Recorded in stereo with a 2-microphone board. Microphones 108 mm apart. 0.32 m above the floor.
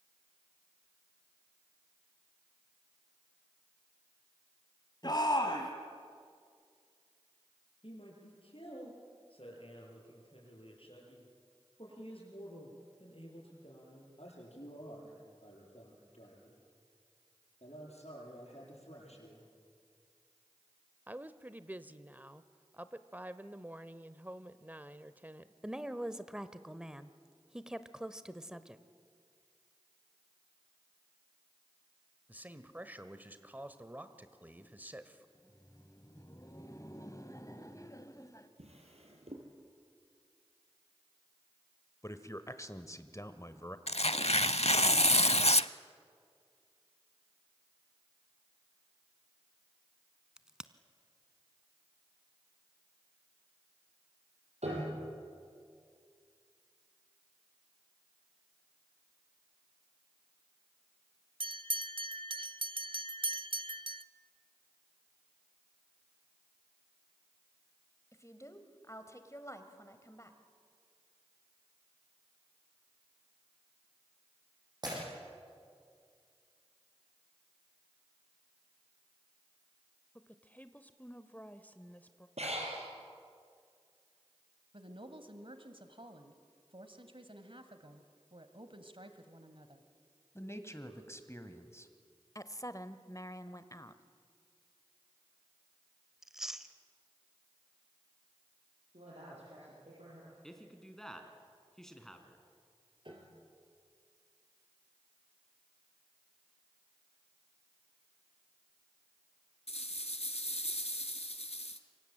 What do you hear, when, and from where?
5.0 s a shout: 45° left (ahead or behind), 1.8 m
7.8 s a man speaking: 60° left (ahead or behind), 8 m
14.2 s a man speaking: 85° left, 9 m
21.1 s a woman speaking: 15° right (ahead or behind), 0.8 m
25.6 s a woman speaking: 5° right (ahead or behind), 1.0 m
32.3 s a man speaking: 15° right (ahead or behind), 1.5 m
35.4 s laughter: 30° left (ahead or behind), 2 m
38.6 s a drawer: 80° right, 4 m
42.0 s a man speaking: 30° left (ahead or behind), 1.2 m
43.9 s tearing paper: 75° left (ahead or behind), 0.6 m
50.4 s a crack: 5° right (ahead or behind), 0.9 m
54.6 s a piano: 85° right, 8 m
61.4 s a bell: 55° right (ahead or behind), 0.5 m
68.1 s a woman speaking: 30° left (ahead or behind), 2.0 m
74.8 s breaking glass: 40° right (ahead or behind), 8.5 m
80.2 s a woman speaking: 15° left (ahead or behind), 1.0 m
82.4 s breathing: 80° right, 5 m
84.7 s a woman speaking: 55° right (ahead or behind), 1.7 m
90.3 s a man speaking: 25° left (ahead or behind), 1.8 m
92.3 s a woman speaking: 35° left (ahead or behind), 1.0 m
96.2 s chewing: 5° right (ahead or behind), 1.4 m
98.9 s a man speaking: 85° right, 9.5 m
100.4 s a man speaking: 5° left (ahead or behind), 3.5 m
103.0 s a piano: 50° right (ahead or behind), 4 m
109.7 s a rattle: 80° left, 1.6 m